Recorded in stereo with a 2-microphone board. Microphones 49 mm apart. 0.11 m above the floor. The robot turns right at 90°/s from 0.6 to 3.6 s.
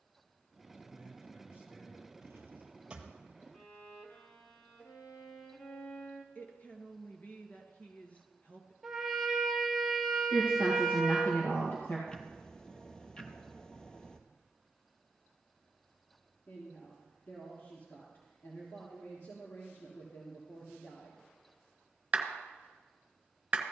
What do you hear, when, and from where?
0.7 s a man speaking: 110° right, 3 m; by 2.1 s 10° left, 3 m
2.2 s a drawer: 60° right (ahead or behind), 1.4 m; by 3.1 s 5° right (ahead or behind), 1.4 m
3.5 s a violin: 30° left (ahead or behind), 1.9 m; by 6.2 s 35° left (ahead or behind), 1.9 m
6.3 s a woman speaking: 35° left (ahead or behind), 1.5 m
8.8 s a trumpet: 5° right (ahead or behind), 1.0 m
10.3 s a woman speaking: 40° left (ahead or behind), 1.9 m
12.1 s ticking: 20° left (ahead or behind), 0.9 m
16.5 s a woman speaking: 55° left (ahead or behind), 2.5 m
22.1 s a clap: 30° right (ahead or behind), 1.4 m